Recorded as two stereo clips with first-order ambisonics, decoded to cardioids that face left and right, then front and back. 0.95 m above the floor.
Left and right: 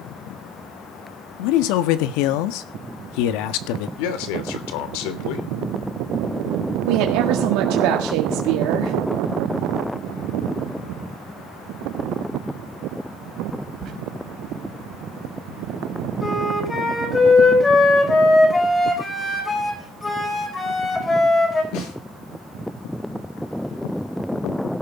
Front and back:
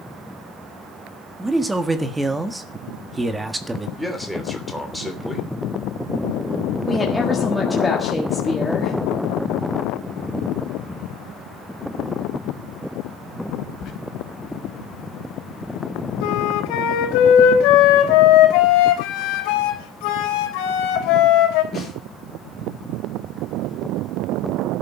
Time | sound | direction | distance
1.4 | a man speaking | 100° left | 1.6 m
4.0 | a man speaking | 90° left | 3 m
6.8 | a woman speaking | 85° right | 1.7 m
13.8 | a squeak | 45° right | 4 m
16.2 | a flute | 15° left | 4 m
21.7 | a snare drum | 70° left | 8 m